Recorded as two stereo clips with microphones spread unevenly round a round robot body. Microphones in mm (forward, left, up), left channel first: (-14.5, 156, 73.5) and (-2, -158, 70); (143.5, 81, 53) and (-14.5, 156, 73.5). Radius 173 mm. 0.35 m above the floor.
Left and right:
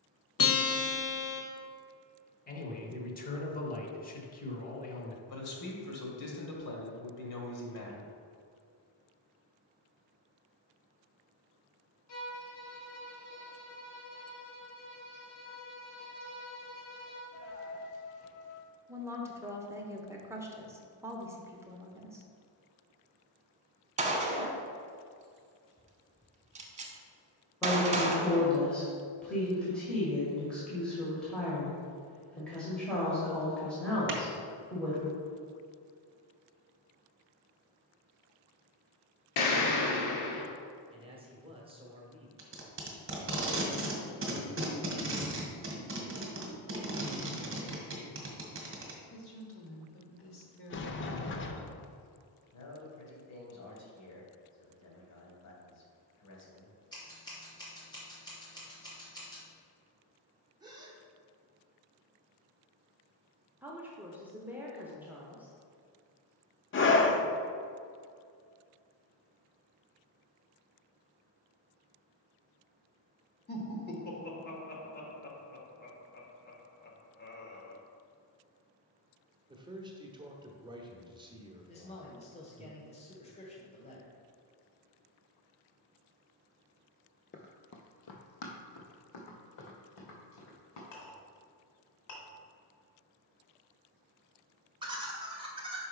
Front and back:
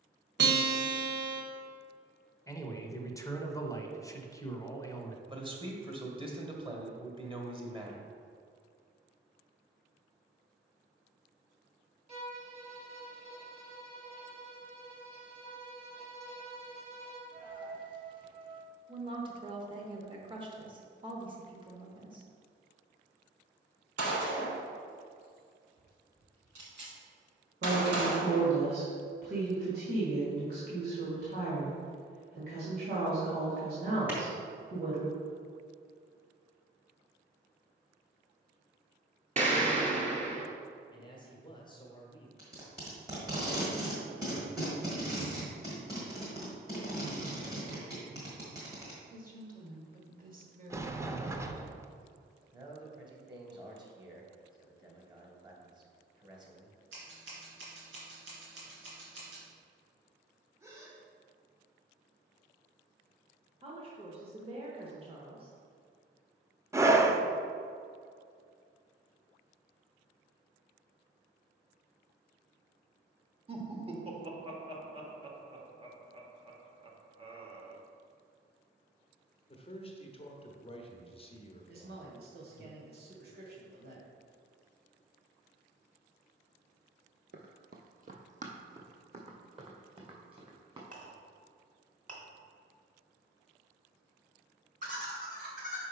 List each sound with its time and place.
0.4 s a guitar: 135° left, 1.2 m
2.5 s a man speaking: 35° left, 1.2 m
5.3 s a man speaking: 90° left, 1.9 m
12.1 s a violin: 100° left, 2.5 m
17.3 s a dropped coin: 90° left, 1.6 m
18.9 s a woman speaking: 160° right, 1.0 m
24.0 s a gunshot: 155° right, 0.7 m
27.6 s a woman speaking: straight behind, 1.8 m
34.1 s a clap: 120° right, 1.1 m
39.4 s an explosion: 105° left, 2 m
40.9 s a man speaking: 30° right, 1.4 m
42.4 s tape being pulled: 130° right, 1.4 m
49.1 s a woman speaking: 125° left, 1.8 m
50.7 s a sliding door: 80° left, 0.7 m
52.5 s a man speaking: 90° left, 2.5 m
56.9 s scissors: 170° left, 2.5 m
60.6 s a gasp: 140° right, 1.1 m
63.6 s a woman speaking: 165° right, 1.0 m
66.7 s a scream: 80° left, 0.9 m
73.5 s laughter: 115° left, 1.4 m
79.5 s a man speaking: 20° right, 1.0 m
81.7 s a man speaking: 160° left, 1.4 m
87.3 s running footsteps: 160° left, 0.6 m; by 90.8 s 95° left, 3.5 m
90.9 s a clink: 110° left, 2.0 m
94.8 s laughter: 160° right, 2 m